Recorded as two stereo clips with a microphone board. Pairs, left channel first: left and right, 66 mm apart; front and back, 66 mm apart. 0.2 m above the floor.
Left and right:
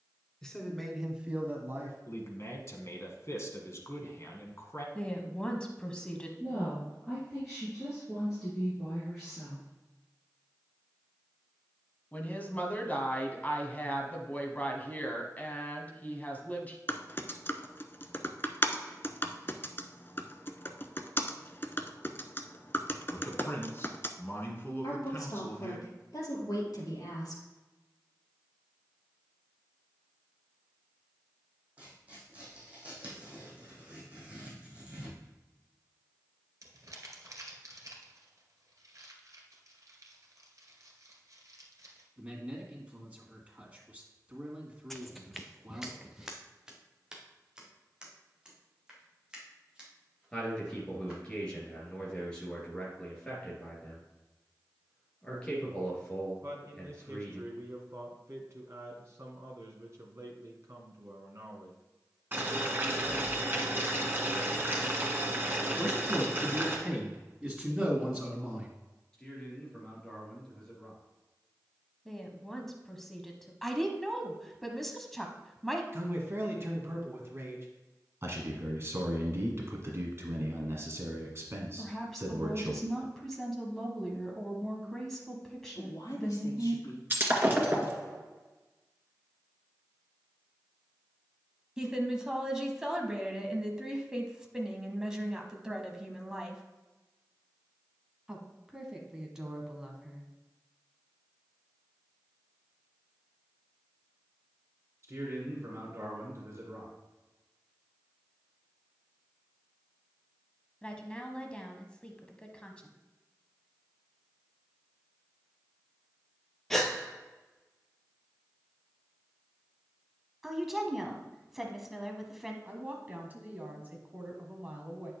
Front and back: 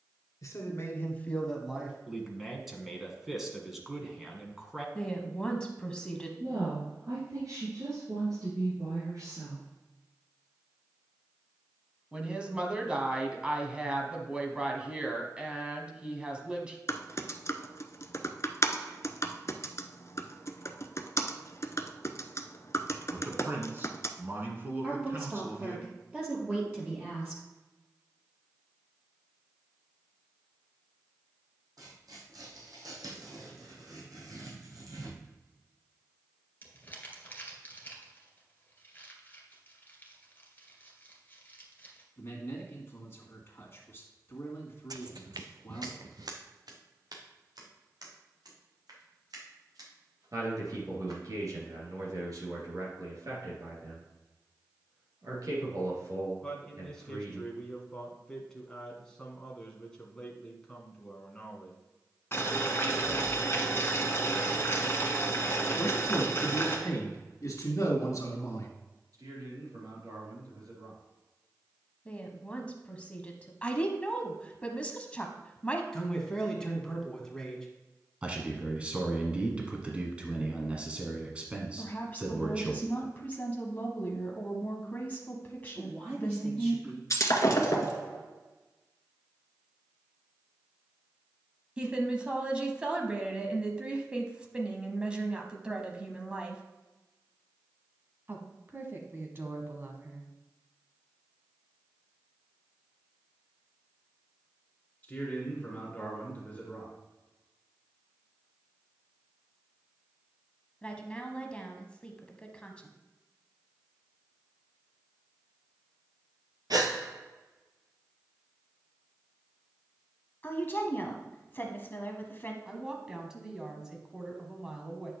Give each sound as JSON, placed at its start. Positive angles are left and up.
{"t": 0.4, "sound": "a man speaking", "azimuth_deg": 15, "distance_m": 1.8}
{"t": 2.1, "sound": "a man speaking", "azimuth_deg": 95, "distance_m": 1.5}
{"t": 5.0, "sound": "a woman speaking", "azimuth_deg": 45, "distance_m": 1.0}
{"t": 6.4, "sound": "a woman speaking", "azimuth_deg": 175, "distance_m": 3.5}
{"t": 12.1, "sound": "a woman speaking", "azimuth_deg": 125, "distance_m": 1.2}
{"t": 16.9, "sound": "typing on a keyboard", "azimuth_deg": 35, "distance_m": 0.7}
{"t": 23.1, "sound": "a man speaking", "azimuth_deg": 135, "distance_m": 2.0}
{"t": 24.8, "sound": "a woman speaking", "azimuth_deg": 110, "distance_m": 3.5}
{"t": 31.8, "sound": "tearing paper", "azimuth_deg": -160, "distance_m": 3.5}
{"t": 36.6, "sound": "crumpling", "azimuth_deg": -60, "distance_m": 2.0}
{"t": 42.2, "sound": "a man speaking", "azimuth_deg": -35, "distance_m": 2.0}
{"t": 44.9, "sound": "footsteps", "azimuth_deg": 175, "distance_m": 0.6}
{"t": 50.3, "sound": "a man speaking", "azimuth_deg": 165, "distance_m": 3.5}
{"t": 56.4, "sound": "a man speaking", "azimuth_deg": -75, "distance_m": 1.4}
{"t": 62.3, "sound": "boiling", "azimuth_deg": -40, "distance_m": 1.8}
{"t": 65.8, "sound": "a man speaking", "azimuth_deg": -10, "distance_m": 2.5}
{"t": 69.1, "sound": "a man speaking", "azimuth_deg": 170, "distance_m": 3.5}
{"t": 72.0, "sound": "a woman speaking", "azimuth_deg": 10, "distance_m": 1.1}
{"t": 73.6, "sound": "a woman speaking", "azimuth_deg": 10, "distance_m": 1.0}
{"t": 75.9, "sound": "a man speaking", "azimuth_deg": -75, "distance_m": 1.9}
{"t": 78.2, "sound": "a man speaking", "azimuth_deg": -115, "distance_m": 1.5}
{"t": 81.8, "sound": "a woman speaking", "azimuth_deg": 10, "distance_m": 1.1}
{"t": 85.8, "sound": "a man speaking", "azimuth_deg": 120, "distance_m": 4.0}
{"t": 87.1, "sound": "breaking glass", "azimuth_deg": -30, "distance_m": 1.6}
{"t": 91.8, "sound": "a woman speaking", "azimuth_deg": -145, "distance_m": 1.0}
{"t": 98.3, "sound": "a woman speaking", "azimuth_deg": -165, "distance_m": 1.5}
{"t": 105.0, "sound": "a man speaking", "azimuth_deg": -65, "distance_m": 2.0}
{"t": 110.8, "sound": "a woman speaking", "azimuth_deg": 45, "distance_m": 1.0}
{"t": 116.7, "sound": "a gasp", "azimuth_deg": 175, "distance_m": 1.6}
{"t": 120.4, "sound": "a woman speaking", "azimuth_deg": -5, "distance_m": 1.3}
{"t": 122.7, "sound": "a woman speaking", "azimuth_deg": -110, "distance_m": 1.4}